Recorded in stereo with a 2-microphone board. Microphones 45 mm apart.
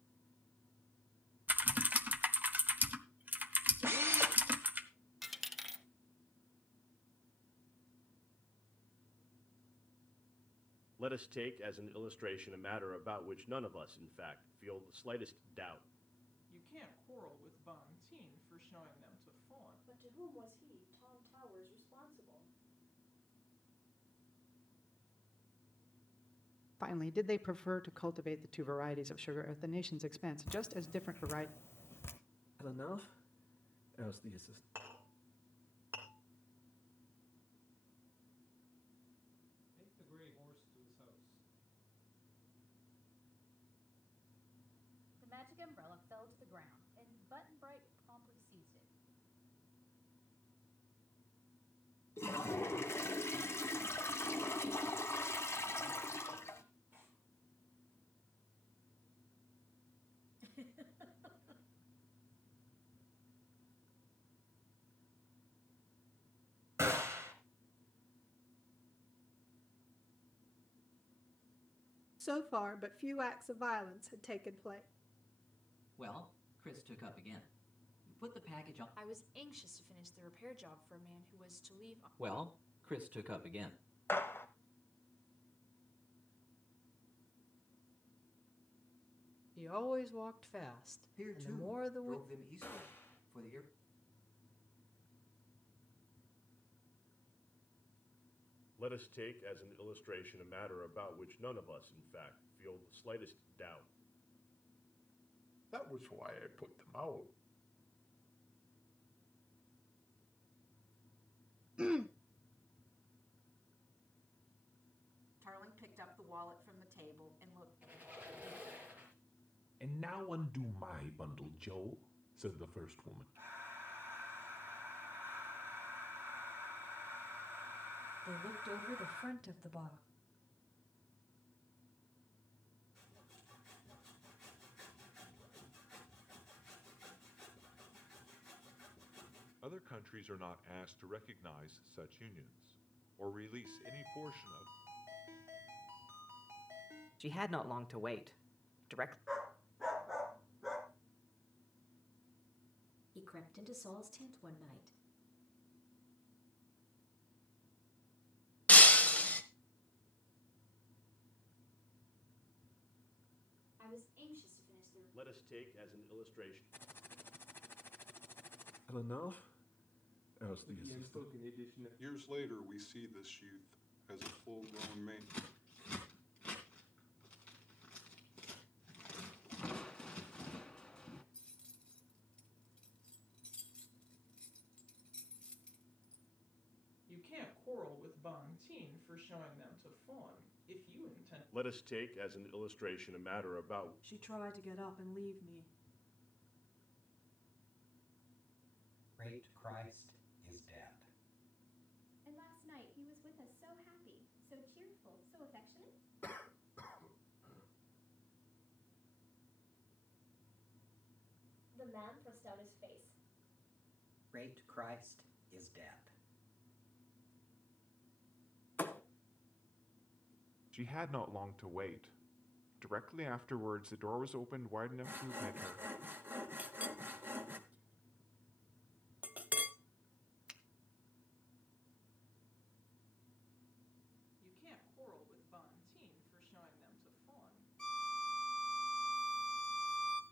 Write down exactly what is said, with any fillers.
Let us take as an illustration a matter about which none of us, in fact, feel the slightest doubt. You can't quarrel with Bonteen for showing them to Fawn. But to whom was he, Tom Towers, responsible? Finally, did they prefer to cultivate the two varieties of sugar at the nation's expense, just as different varieties? Enough? asked the assistant. Umbrella fell to the ground, and Button Bright promptly seized it. So far, but few acts of violence had taken place. Well, Chris took up again. You put the package on... I was anxious to finish the repair job for a man who was to leave... Well, Chris took up again. He always walked fast. Here, too, the more the drove them eastward for the air... Let us take as an illustration a matter about which none of us, in fact, feel the slightest doubt. That was why I put them out. Tarling picked up the wallet from the table and looked. And now undo my bundle, Joe, said the first woman. They looked over the front of the box. Other countries are not asked to recognize such unions or release any portion of. She had not long to wait. Direct. He crept into Saul's tent one night. I was anxious to finish the. Let us take as an illustration. Enough? asked the assistant. Years later, we see this youth as a full-grown man. You can't quarrel with Bonteen for showing them to Fawn, if you intend. Let us take as an illustration a matter about. She tried to get up and leave me. Great Christ is dead. And last night he was with us so happy, so cheerful, so affectionate. The man thrust out his face. Great Christ is dead. She had not long to wait. Directly afterwards, the door was opened wide enough to admit her.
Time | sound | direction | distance
1.5 | typing on a keyboard | 35° right (ahead or behind) | 0.9 m
3.8 | a drill | 55° right (ahead or behind) | 1.4 m
5.2 | a dropped coin | 5° right (ahead or behind) | 0.6 m
11.0 | a man speaking | 20° right (ahead or behind) | 0.8 m
16.5 | a woman speaking | 10° left (ahead or behind) | 3.5 m
19.9 | a woman speaking | 45° right (ahead or behind) | 10 m
26.8 | a man speaking | 20° left (ahead or behind) | 0.7 m
30.5 | dripping | 65° left (ahead or behind) | 0.7 m
32.6 | a man speaking | 40° left (ahead or behind) | 1.0 m
34.8 | a clink | 60° right (ahead or behind) | 2.5 m
39.8 | a man speaking | 15° right (ahead or behind) | 9.5 m
45.2 | a woman speaking | 60° right (ahead or behind) | 2.5 m
52.2 | a toilet flushing | 70° left (ahead or behind) | 1.5 m
56.9 | tearing paper | 40° right (ahead or behind) | 10 m
60.4 | a giggle | 55° right (ahead or behind) | 3.5 m
66.8 | a gunshot | 80° right | 2 m
72.2 | a woman speaking | centre (ahead or behind) | 0.8 m
76.0 | a man speaking | 15° left (ahead or behind) | 3.5 m
79.0 | a woman speaking | centre (ahead or behind) | 1.8 m
82.2 | a man speaking | 30° right (ahead or behind) | 1.5 m
84.1 | a gunshot | 55° left (ahead or behind) | 1.1 m
89.6 | a woman speaking | 10° left (ahead or behind) | 1.3 m
91.2 | a man speaking | 15° left (ahead or behind) | 3.5 m
92.6 | a gunshot | 45° left (ahead or behind) | 2 m
98.8 | a man speaking | 45° left (ahead or behind) | 1.4 m
105.7 | a man speaking | 5° right (ahead or behind) | 2 m
111.8 | throat clearing | 20° right (ahead or behind) | 0.8 m
115.4 | a woman speaking | 65° right (ahead or behind) | 3.5 m
117.8 | a squeak | 30° right (ahead or behind) | 4 m
119.8 | a man speaking | 10° right (ahead or behind) | 1.0 m
123.3 | breathing | 50° right (ahead or behind) | 5 m
128.2 | a woman speaking | 10° right (ahead or behind) | 2.5 m
132.9 | sawing | 10° left (ahead or behind) | 6.5 m
139.6 | a man speaking | 25° right (ahead or behind) | 0.8 m
143.6 | a ringtone | 70° right (ahead or behind) | 2.5 m
147.2 | a man speaking | centre (ahead or behind) | 1.0 m
149.3 | a dog barking | 5° right (ahead or behind) | 2.5 m
153.2 | a woman speaking | centre (ahead or behind) | 4.5 m
158.7 | breaking glass | 35° left (ahead or behind) | 1.0 m
163.8 | a woman speaking | 45° right (ahead or behind) | 10 m
165.1 | a man speaking | 15° left (ahead or behind) | 1.4 m
166.7 | typing on a keyboard | 55° left (ahead or behind) | 1.8 m
168.9 | a man speaking | 40° left (ahead or behind) | 1.2 m
170.7 | a man speaking | 55° right (ahead or behind) | 2.5 m
172.0 | a man speaking | 5° right (ahead or behind) | 1.8 m
174.2 | scissors | 25° left (ahead or behind) | 3 m
179.6 | crushing | 15° left (ahead or behind) | 1.0 m
181.3 | keys jangling | 25° left (ahead or behind) | 1.2 m
187.1 | a woman speaking | 25° right (ahead or behind) | 8 m
191.5 | a man speaking | 15° left (ahead or behind) | 1.1 m
194.0 | a woman speaking | 25° left (ahead or behind) | 3 m
199.2 | a man speaking | 40° left (ahead or behind) | 8.5 m
202.2 | a woman speaking | 45° right (ahead or behind) | 3.5 m
206.2 | a cough | 40° left (ahead or behind) | 4.5 m
211.7 | a woman speaking | 50° right (ahead or behind) | 9.5 m
214.3 | a man speaking | 45° right (ahead or behind) | 4 m
218.8 | a thud | 40° left (ahead or behind) | 1.0 m
220.7 | a man speaking | 20° right (ahead or behind) | 0.8 m
225.0 | sawing | 50° right (ahead or behind) | 1.5 m
226.6 | a clink | 30° right (ahead or behind) | 0.6 m
230.5 | a finger snap | 15° right (ahead or behind) | 0.8 m
234.4 | a woman speaking | 15° left (ahead or behind) | 5 m
237.8 | a violin | 15° left (ahead or behind) | 1.5 m